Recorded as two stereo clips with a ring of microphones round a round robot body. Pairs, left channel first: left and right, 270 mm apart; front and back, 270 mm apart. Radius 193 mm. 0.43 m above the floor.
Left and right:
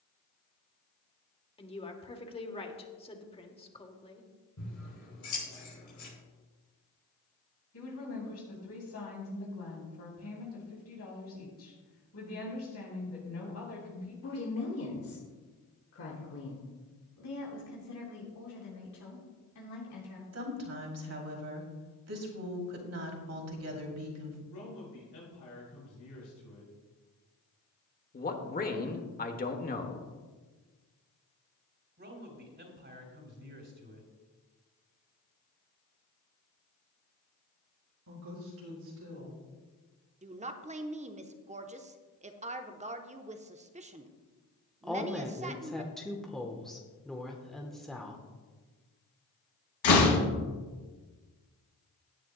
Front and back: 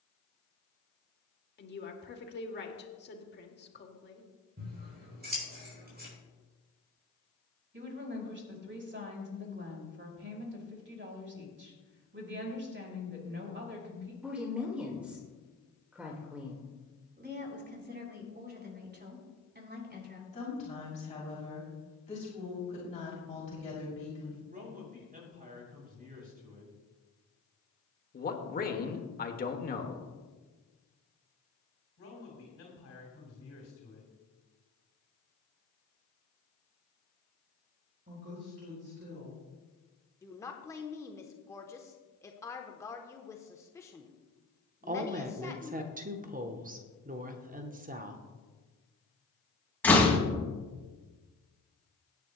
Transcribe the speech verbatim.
"And you are perfectly right," said the prince, coldly. He would relinquish the three signs in the glen for a payment of fifty dollars each, with the understanding that no other competing... Forty millions! Cried the queen. Leah was considerably older than Rachel, and like Edra... Sometimes, however, this rule could not altogether be conformed. Rome of the Empire comes nearest to it. What reign? I don't know. Rome of the Empire comes nearest to it. Uncle stood still. Do not blame me, Miss Gorgeous, if I regard you with suspicion. All Many magnets satin... have two poles, north and south.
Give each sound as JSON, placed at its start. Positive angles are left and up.
{"t": 1.6, "sound": "a woman speaking", "azimuth_deg": 30, "distance_m": 1.6}
{"t": 4.6, "sound": "scissors", "azimuth_deg": 125, "distance_m": 5.0}
{"t": 7.7, "sound": "a woman speaking", "azimuth_deg": 135, "distance_m": 3.0}
{"t": 14.2, "sound": "a woman speaking", "azimuth_deg": 95, "distance_m": 1.5}
{"t": 17.2, "sound": "a woman speaking", "azimuth_deg": 125, "distance_m": 3.5}
{"t": 20.3, "sound": "a woman speaking", "azimuth_deg": -70, "distance_m": 2.5}
{"t": 24.5, "sound": "a man speaking", "azimuth_deg": 120, "distance_m": 5.0}
{"t": 28.1, "sound": "a man speaking", "azimuth_deg": 45, "distance_m": 1.5}
{"t": 32.0, "sound": "a man speaking", "azimuth_deg": -45, "distance_m": 3.0}
{"t": 38.1, "sound": "a woman speaking", "azimuth_deg": -115, "distance_m": 5.0}
{"t": 40.2, "sound": "a woman speaking", "azimuth_deg": -65, "distance_m": 0.8}
{"t": 44.8, "sound": "a woman speaking", "azimuth_deg": 175, "distance_m": 0.8}
{"t": 49.8, "sound": "a door slam", "azimuth_deg": 85, "distance_m": 2.5}